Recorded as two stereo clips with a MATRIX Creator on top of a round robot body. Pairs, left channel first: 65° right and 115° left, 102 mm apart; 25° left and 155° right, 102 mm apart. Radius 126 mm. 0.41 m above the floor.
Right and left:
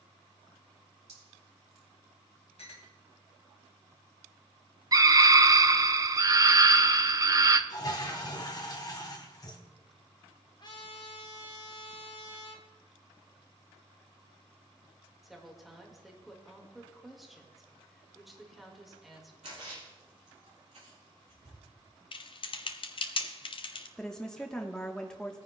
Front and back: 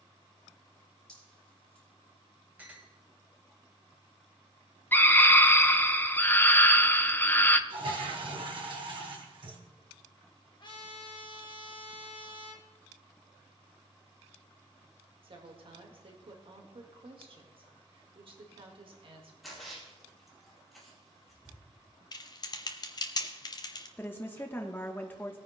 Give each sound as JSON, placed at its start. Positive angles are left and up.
{"t": 1.1, "sound": "dripping", "azimuth_deg": 105, "distance_m": 5.5}
{"t": 2.6, "sound": "a clink", "azimuth_deg": -85, "distance_m": 1.9}
{"t": 4.9, "sound": "a scream", "azimuth_deg": 85, "distance_m": 0.9}
{"t": 7.7, "sound": "a toilet flushing", "azimuth_deg": -120, "distance_m": 1.6}
{"t": 10.6, "sound": "a trumpet", "azimuth_deg": -20, "distance_m": 1.4}
{"t": 15.2, "sound": "a woman speaking", "azimuth_deg": -160, "distance_m": 1.7}
{"t": 19.4, "sound": "a splash", "azimuth_deg": 115, "distance_m": 4.5}
{"t": 22.1, "sound": "typing on a keyboard", "azimuth_deg": -30, "distance_m": 0.6}
{"t": 24.0, "sound": "a woman speaking", "azimuth_deg": 5, "distance_m": 1.1}